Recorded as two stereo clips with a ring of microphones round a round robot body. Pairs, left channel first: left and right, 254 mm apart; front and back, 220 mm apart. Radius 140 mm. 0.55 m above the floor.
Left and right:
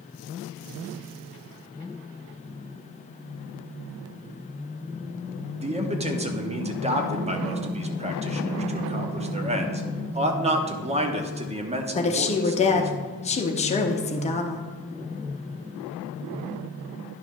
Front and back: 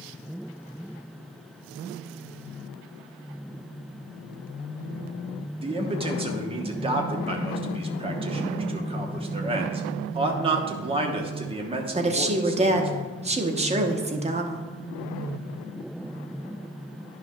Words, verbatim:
The impotence of the means adopted by most of these practitioners to accomplish their ends ought not to blind us to the immense But if she were dead, she would surely see Donald.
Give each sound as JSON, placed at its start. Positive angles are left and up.
{"t": 5.6, "sound": "a man speaking", "azimuth_deg": -135, "distance_m": 0.9}
{"t": 11.9, "sound": "a woman speaking", "azimuth_deg": 140, "distance_m": 1.0}